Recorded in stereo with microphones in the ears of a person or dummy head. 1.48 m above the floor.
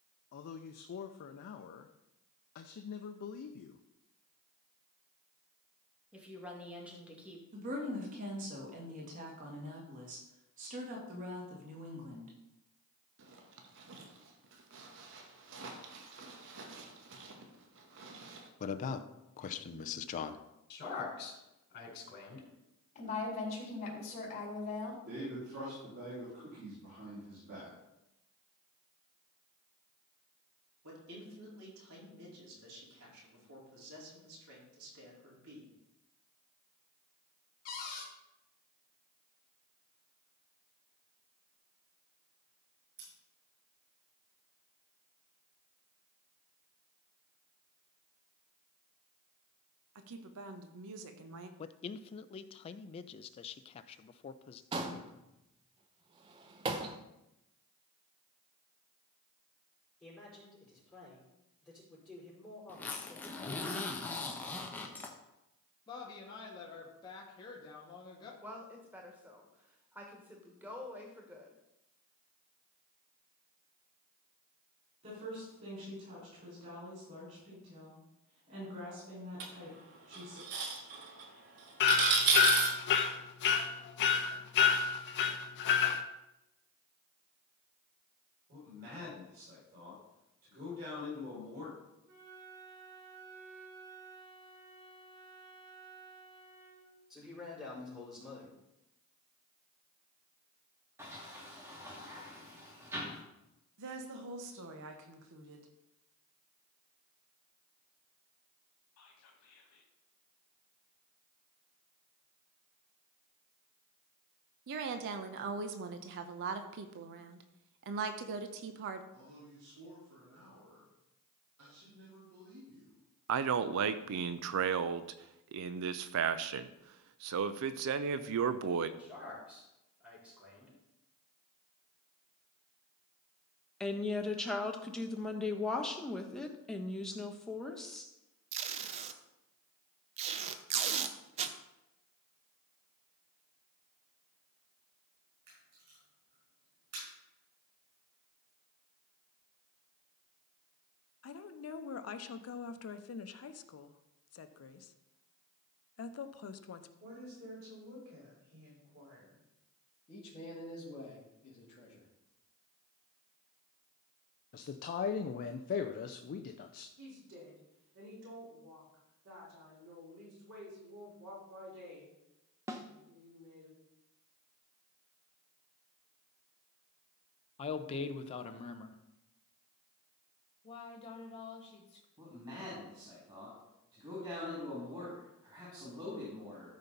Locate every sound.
0.3 s a man speaking: 45° left (ahead or behind), 0.6 m
6.1 s a woman speaking: 5° right (ahead or behind), 2.5 m
7.5 s a woman speaking: 45° right (ahead or behind), 1.9 m
13.2 s a zipper: 65° right (ahead or behind), 1.4 m
18.6 s a man speaking: 50° left (ahead or behind), 0.8 m
20.7 s a man speaking: 65° left (ahead or behind), 4.5 m
22.9 s a woman speaking: 45° left (ahead or behind), 4 m
25.1 s a man speaking: 55° right (ahead or behind), 4.5 m
30.8 s a man speaking: 85° right, 4.5 m
37.6 s a cupboard door: 55° left (ahead or behind), 3 m
43.0 s scissors: 65° right (ahead or behind), 6 m
50.0 s a woman speaking: 75° right (ahead or behind), 1.2 m
51.6 s a man speaking: 35° left (ahead or behind), 0.6 m
54.7 s a door slam: 25° right (ahead or behind), 0.6 m
60.0 s a man speaking: 10° left (ahead or behind), 5 m
62.7 s a zipper: 15° left (ahead or behind), 1.2 m
65.9 s a woman speaking: 30° left (ahead or behind), 2 m
68.4 s a woman speaking: 15° right (ahead or behind), 1.6 m
75.0 s a woman speaking: 40° right (ahead or behind), 5.5 m
79.4 s a dropped coin: 45° right (ahead or behind), 1.1 m
81.8 s hammering: 70° left (ahead or behind), 1.1 m
88.5 s a man speaking: 50° right (ahead or behind), 6 m
92.1 s a flute: 55° right (ahead or behind), 1.7 m
97.1 s a man speaking: 10° left (ahead or behind), 4.5 m
101.0 s a sliding door: 10° right (ahead or behind), 2.5 m
103.8 s a woman speaking: 65° right (ahead or behind), 1.4 m
109.0 s whispering: 70° left (ahead or behind), 1.5 m
114.7 s a woman speaking: 55° right (ahead or behind), 0.6 m
119.1 s a man speaking: 80° right, 4.5 m
123.3 s a man speaking: 65° right (ahead or behind), 0.6 m
129.0 s a man speaking: centre (ahead or behind), 4.5 m
133.8 s a woman speaking: 10° left (ahead or behind), 1.2 m
138.5 s tape being pulled: 30° right (ahead or behind), 0.7 m
145.5 s a camera shutter: 45° right (ahead or behind), 6 m
151.2 s a woman speaking: 75° left (ahead or behind), 0.9 m
157.0 s a woman speaking: 55° right (ahead or behind), 5.5 m
160.1 s a man speaking: 35° left (ahead or behind), 2.5 m
164.5 s a man speaking: 55° left (ahead or behind), 0.6 m
167.0 s a woman speaking: 70° right (ahead or behind), 4.5 m
172.7 s a snare drum: 20° right (ahead or behind), 0.7 m
177.6 s a man speaking: 40° left (ahead or behind), 1.0 m
180.6 s a woman speaking: 25° left (ahead or behind), 1.2 m
182.2 s a man speaking: 25° right (ahead or behind), 2.5 m